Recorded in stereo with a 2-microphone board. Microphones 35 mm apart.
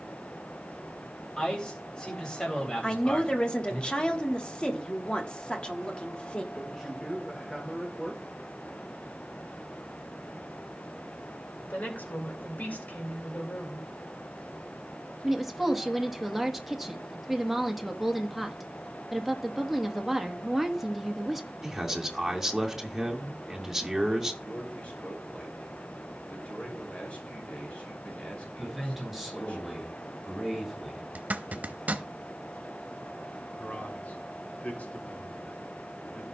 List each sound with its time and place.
1.4 s a man speaking: 20° left (ahead or behind), 3.5 m
2.8 s a woman speaking: 30° left (ahead or behind), 1.4 m
6.5 s a man speaking: 20° left (ahead or behind), 1.9 m
11.6 s a woman speaking: 55° left (ahead or behind), 2.5 m
15.2 s a woman speaking: 5° right (ahead or behind), 1.2 m
21.6 s a man speaking: 10° right (ahead or behind), 2.0 m
24.4 s a man speaking: 35° left (ahead or behind), 5 m
28.6 s a man speaking: centre (ahead or behind), 6.5 m
31.1 s a zipper: 50° right (ahead or behind), 0.7 m
33.6 s a man speaking: 45° left (ahead or behind), 3.5 m